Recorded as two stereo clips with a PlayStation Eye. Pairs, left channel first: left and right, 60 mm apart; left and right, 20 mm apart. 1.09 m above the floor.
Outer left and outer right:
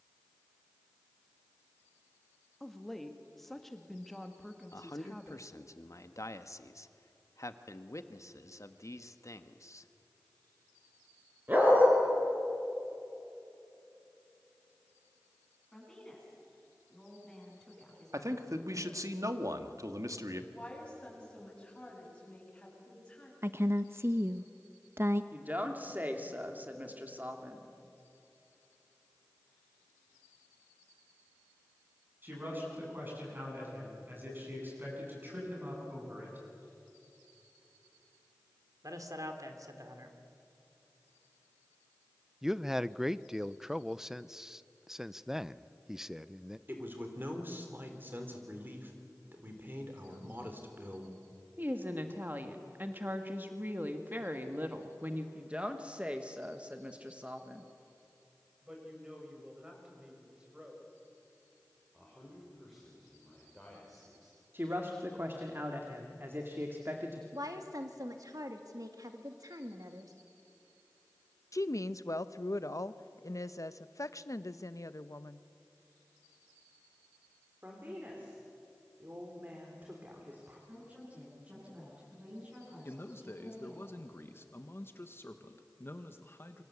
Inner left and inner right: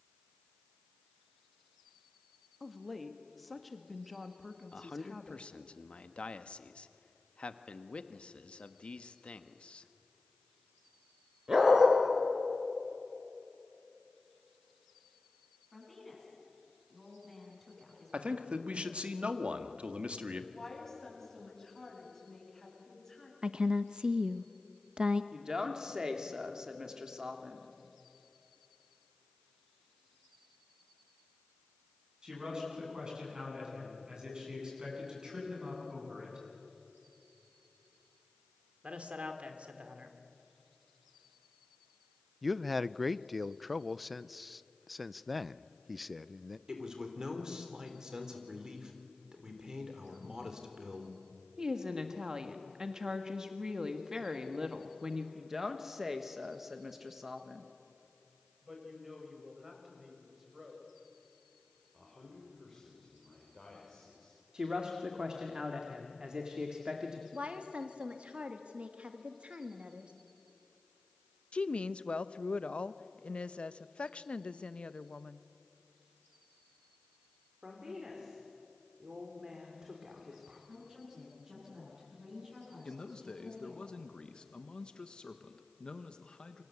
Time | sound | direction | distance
2.6 | a woman speaking | 5° left (ahead or behind) | 1.6 m
4.7 | a man speaking | 60° left (ahead or behind) | 1.2 m
11.5 | a dog barking | 30° right (ahead or behind) | 8 m
15.7 | a woman speaking | 10° left (ahead or behind) | 9.5 m
18.1 | a man speaking | 65° right (ahead or behind) | 1.8 m
20.5 | a woman speaking | 20° left (ahead or behind) | 8.5 m
23.4 | a woman speaking | 45° right (ahead or behind) | 0.8 m
25.3 | a woman speaking | 30° right (ahead or behind) | 3 m
32.2 | a man speaking | 35° right (ahead or behind) | 9 m
38.8 | a man speaking | 75° right (ahead or behind) | 2.5 m
42.4 | a man speaking | 5° right (ahead or behind) | 0.6 m
46.7 | a man speaking | 35° right (ahead or behind) | 3.5 m
51.6 | a woman speaking | 35° right (ahead or behind) | 1.4 m
55.4 | a woman speaking | 20° right (ahead or behind) | 1.5 m
58.6 | a woman speaking | 15° right (ahead or behind) | 7 m
61.9 | a man speaking | centre (ahead or behind) | 5 m
64.5 | a man speaking | 40° right (ahead or behind) | 2.0 m
67.3 | a woman speaking | 80° right | 1.7 m
71.5 | a woman speaking | 65° left (ahead or behind) | 0.8 m
77.6 | a woman speaking | 30° right (ahead or behind) | 3.5 m
80.7 | a woman speaking | 25° right (ahead or behind) | 9.5 m
82.8 | a man speaking | 40° left (ahead or behind) | 1.3 m